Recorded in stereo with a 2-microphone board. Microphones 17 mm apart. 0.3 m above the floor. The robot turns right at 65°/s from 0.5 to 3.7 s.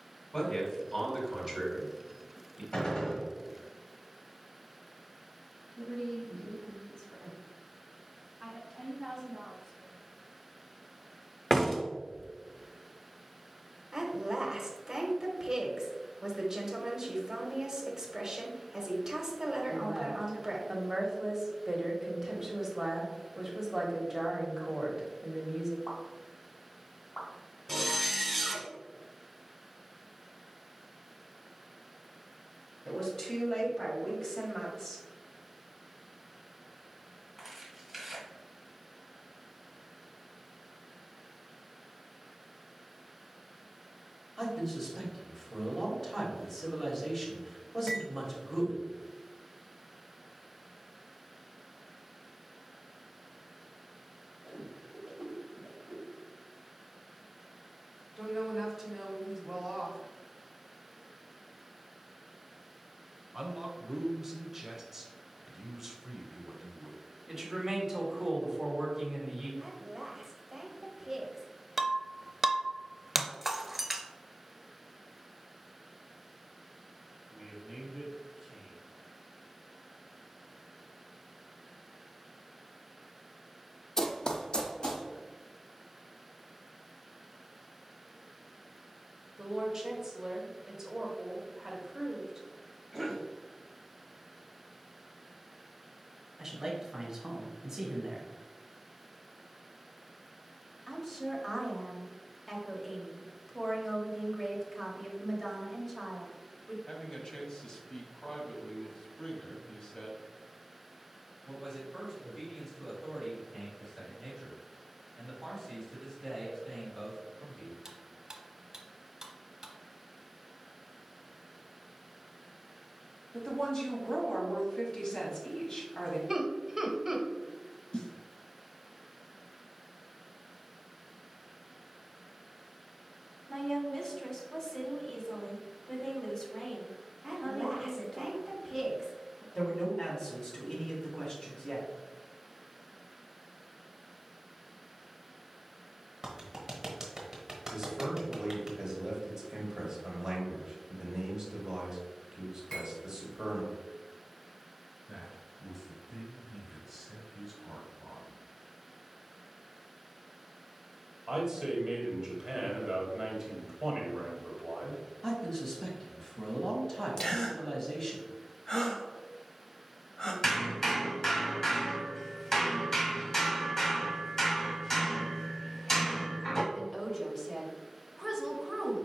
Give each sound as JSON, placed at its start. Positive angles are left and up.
{"t": 0.3, "sound": "a man speaking", "side_deg": 20, "distance_m": 1.9}
{"t": 2.7, "sound": "a gunshot", "azimuth_deg": 70, "distance_m": 2.0}
{"t": 5.8, "sound": "a woman speaking", "side_deg": 55, "distance_m": 1.5}
{"t": 8.4, "sound": "a woman speaking", "side_deg": 20, "distance_m": 1.9}
{"t": 11.5, "sound": "a door slam", "side_deg": 15, "distance_m": 0.8}
{"t": 13.9, "sound": "a woman speaking", "side_deg": -20, "distance_m": 1.0}
{"t": 19.7, "sound": "a woman speaking", "side_deg": -10, "distance_m": 1.2}
{"t": 25.9, "sound": "a pop", "side_deg": 55, "distance_m": 1.8}
{"t": 27.7, "sound": "a zipper", "side_deg": 10, "distance_m": 0.7}
{"t": 32.9, "sound": "a woman speaking", "side_deg": 35, "distance_m": 1.4}
{"t": 37.4, "sound": "tearing paper", "side_deg": 0, "distance_m": 2.0}
{"t": 44.4, "sound": "a man speaking", "side_deg": 25, "distance_m": 1.6}
{"t": 47.9, "sound": "cutlery clinking", "side_deg": 50, "distance_m": 1.0}
{"t": 54.4, "sound": "a whoosh", "side_deg": -15, "distance_m": 1.4}
{"t": 58.2, "sound": "a woman speaking", "side_deg": -5, "distance_m": 1.3}
{"t": 63.3, "sound": "a man speaking", "side_deg": -15, "distance_m": 1.0}
{"t": 67.3, "sound": "a man speaking", "side_deg": -15, "distance_m": 1.3}
{"t": 69.6, "sound": "a woman speaking", "side_deg": -15, "distance_m": 1.0}
{"t": 71.8, "sound": "breaking glass", "side_deg": -10, "distance_m": 0.5}
{"t": 77.3, "sound": "a man speaking", "side_deg": 25, "distance_m": 1.6}
{"t": 84.0, "sound": "running footsteps", "side_deg": 25, "distance_m": 0.6}
{"t": 89.4, "sound": "a woman speaking", "side_deg": -20, "distance_m": 1.3}
{"t": 92.9, "sound": "a cough", "side_deg": 20, "distance_m": 1.7}
{"t": 96.4, "sound": "a man speaking", "side_deg": -25, "distance_m": 1.2}
{"t": 100.9, "sound": "a woman speaking", "side_deg": 20, "distance_m": 1.0}
{"t": 106.9, "sound": "a man speaking", "side_deg": 50, "distance_m": 1.3}
{"t": 111.5, "sound": "a man speaking", "side_deg": 20, "distance_m": 1.9}
{"t": 117.8, "sound": "cutlery clinking", "side_deg": -35, "distance_m": 0.7}
{"t": 123.3, "sound": "a woman speaking", "side_deg": 45, "distance_m": 1.5}
{"t": 126.3, "sound": "laughter", "side_deg": -20, "distance_m": 0.9}
{"t": 127.9, "sound": "a snare drum", "side_deg": 60, "distance_m": 0.6}
{"t": 133.5, "sound": "a woman speaking", "side_deg": 40, "distance_m": 1.4}
{"t": 137.2, "sound": "a woman speaking", "side_deg": 25, "distance_m": 1.7}
{"t": 139.6, "sound": "a man speaking", "side_deg": 55, "distance_m": 1.9}
{"t": 146.2, "sound": "a clap", "side_deg": -25, "distance_m": 1.1}
{"t": 147.7, "sound": "a man speaking", "side_deg": -25, "distance_m": 1.6}
{"t": 152.7, "sound": "cutlery clinking", "side_deg": 50, "distance_m": 1.8}
{"t": 155.1, "sound": "a man speaking", "side_deg": 10, "distance_m": 1.4}
{"t": 161.3, "sound": "a man speaking", "side_deg": -25, "distance_m": 1.4}
{"t": 165.2, "sound": "a man speaking", "side_deg": 30, "distance_m": 1.6}
{"t": 167.2, "sound": "a gasp", "side_deg": 40, "distance_m": 0.7}
{"t": 170.4, "sound": "hammering", "side_deg": 30, "distance_m": 1.5}
{"t": 176.7, "sound": "a woman speaking", "side_deg": 10, "distance_m": 0.9}